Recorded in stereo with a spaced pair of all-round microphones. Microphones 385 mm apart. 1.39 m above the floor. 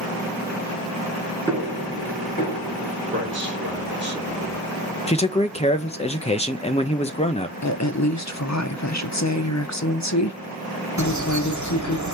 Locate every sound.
1.5 s footsteps: 5° left (ahead or behind), 3 m; by 3.0 s 40° left (ahead or behind), 3 m
3.1 s a man speaking: 30° right (ahead or behind), 1.7 m
5.1 s a man speaking: 15° left (ahead or behind), 0.6 m
7.6 s a woman speaking: 45° left (ahead or behind), 0.7 m
11.0 s a bird: 45° right (ahead or behind), 1.5 m